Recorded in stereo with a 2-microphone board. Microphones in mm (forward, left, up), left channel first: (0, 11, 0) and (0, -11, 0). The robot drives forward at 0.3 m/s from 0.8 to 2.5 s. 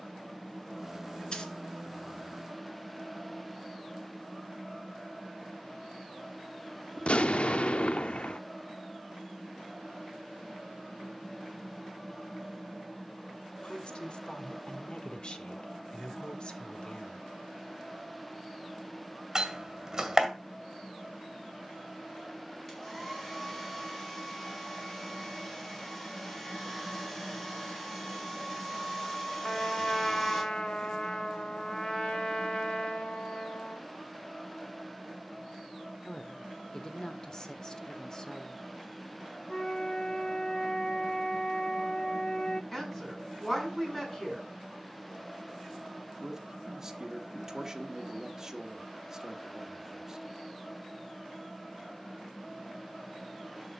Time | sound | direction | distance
1.3 | a dropped coin | 35° left (ahead or behind) | 2 m
7.0 | an explosion | 55° left (ahead or behind) | 0.5 m
13.6 | a woman speaking | 45° left (ahead or behind) | 1.6 m
19.4 | a door slam | 20° right (ahead or behind) | 2.0 m
22.7 | a hair dryer | 5° left (ahead or behind) | 5 m
29.4 | a trumpet | 35° left (ahead or behind) | 1.7 m
36.0 | a woman speaking | 30° left (ahead or behind) | 1.3 m
39.5 | a flute | 30° left (ahead or behind) | 1.1 m
42.7 | a woman speaking | 5° left (ahead or behind) | 5.5 m
46.2 | a man speaking | 25° right (ahead or behind) | 1.3 m